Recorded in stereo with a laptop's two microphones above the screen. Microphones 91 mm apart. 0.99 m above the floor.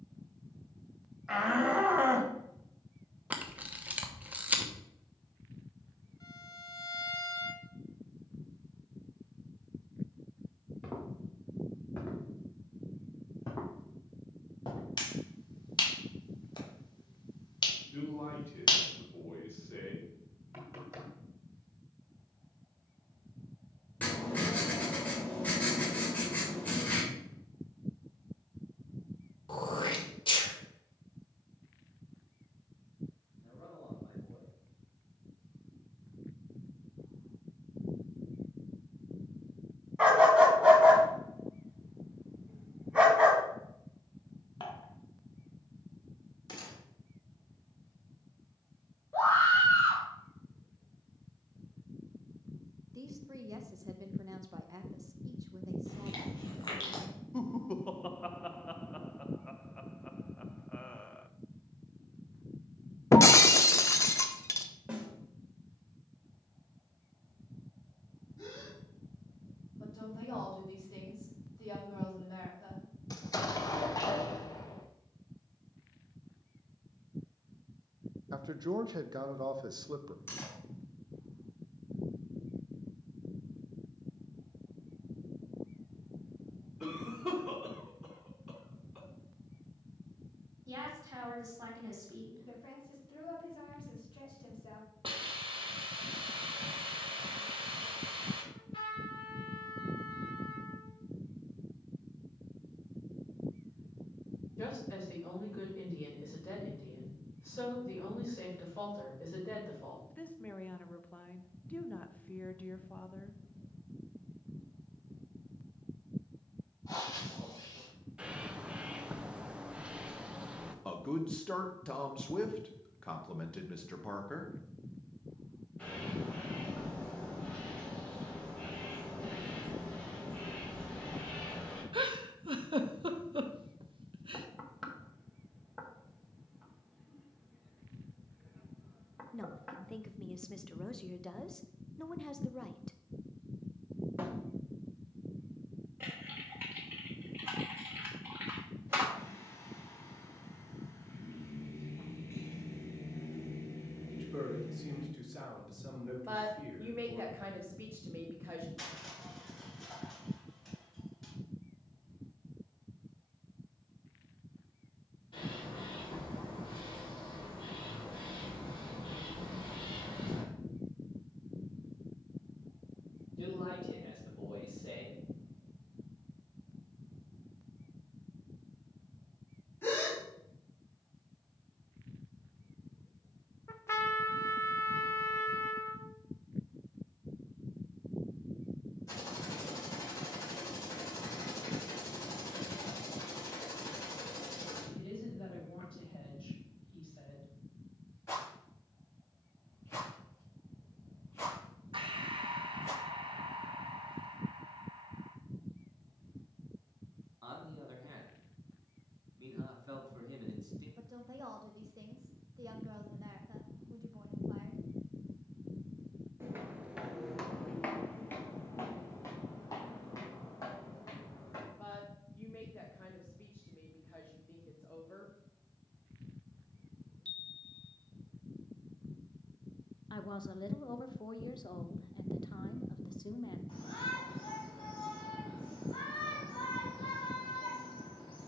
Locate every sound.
1.3 s a shout: 5° right (ahead or behind), 2.0 m; by 2.3 s 35° right (ahead or behind), 0.9 m
3.3 s a camera shutter: 15° right (ahead or behind), 0.9 m
6.2 s a violin: 45° left (ahead or behind), 1.5 m
10.8 s footsteps: centre (ahead or behind), 3 m; by 14.9 s 60° left (ahead or behind), 3 m
15.0 s a finger snap: 55° left (ahead or behind), 1.3 m
17.9 s a man speaking: 25° left (ahead or behind), 3 m
20.5 s knocking: 30° right (ahead or behind), 1.6 m
24.0 s writing: 15° left (ahead or behind), 2.5 m
29.5 s throat clearing: 65° left (ahead or behind), 1.1 m
33.4 s a man speaking: 45° left (ahead or behind), 1.8 m
40.0 s a dog barking: 15° right (ahead or behind), 1.8 m
44.6 s dishes clattering: 60° left (ahead or behind), 1.3 m
46.5 s a gunshot: 55° left (ahead or behind), 1.3 m
49.1 s a scream: 30° left (ahead or behind), 3.5 m
52.9 s a woman speaking: 40° right (ahead or behind), 0.7 m
55.9 s chewing: 50° left (ahead or behind), 1.9 m
57.3 s laughter: 15° left (ahead or behind), 0.5 m
63.1 s breaking glass: 30° left (ahead or behind), 0.6 m
64.9 s a snare drum: 15° right (ahead or behind), 1.4 m
68.4 s a gasp: 45° left (ahead or behind), 4 m
69.8 s a woman speaking: 45° left (ahead or behind), 2.5 m
73.1 s an explosion: 45° left (ahead or behind), 0.6 m
78.3 s a man speaking: 50° right (ahead or behind), 0.5 m
80.3 s cutlery clinking: 25° left (ahead or behind), 1.0 m
86.8 s a cough: 5° right (ahead or behind), 4 m
90.7 s a woman speaking: 40° right (ahead or behind), 1.7 m
92.5 s a woman speaking: 70° left (ahead or behind), 2.5 m
95.0 s a hiss: 70° right (ahead or behind), 1.3 m
98.5 s a trumpet: 70° left (ahead or behind), 2.5 m
104.6 s a woman speaking: 30° left (ahead or behind), 4 m
110.1 s a woman speaking: 20° left (ahead or behind), 0.7 m
116.9 s breathing: 40° left (ahead or behind), 3 m
118.2 s a bird: 10° right (ahead or behind), 0.6 m
120.8 s a man speaking: 10° left (ahead or behind), 0.5 m
125.8 s a bird: 15° left (ahead or behind), 2.5 m
131.9 s a giggle: 70° right (ahead or behind), 0.6 m
134.3 s knocking: centre (ahead or behind), 0.9 m
139.3 s a woman speaking: 5° left (ahead or behind), 0.5 m
144.2 s a thud: 25° right (ahead or behind), 0.7 m
146.0 s typing on a keyboard: 25° right (ahead or behind), 1.3 m
149.2 s singing: 30° left (ahead or behind), 1.2 m
154.1 s a man speaking: 5° right (ahead or behind), 3.5 m
156.3 s a woman speaking: 25° right (ahead or behind), 1.2 m
158.8 s crushing: centre (ahead or behind), 2.5 m
165.3 s a bird: 70° left (ahead or behind), 2.5 m
173.4 s a man speaking: 75° left (ahead or behind), 2.5 m
179.8 s a gasp: 25° left (ahead or behind), 1.4 m
183.7 s a trumpet: 30° left (ahead or behind), 0.7 m
189.1 s typing on a keyboard: 35° left (ahead or behind), 3.5 m
194.9 s a woman speaking: 80° left, 3.5 m
198.3 s a rattle: 30° left (ahead or behind), 4 m
201.9 s breathing: 70° right (ahead or behind), 0.6 m
207.4 s a man speaking: 45° right (ahead or behind), 2 m
211.0 s a woman speaking: 40° right (ahead or behind), 0.6 m
216.4 s footsteps: 30° right (ahead or behind), 1.0 m; by 221.7 s 40° left (ahead or behind), 4 m
221.8 s a woman speaking: 25° left (ahead or behind), 1.1 m
227.2 s a chime: 10° left (ahead or behind), 1.0 m
230.1 s a woman speaking: 55° left (ahead or behind), 0.5 m
233.7 s a shout: 75° left (ahead or behind), 3.5 m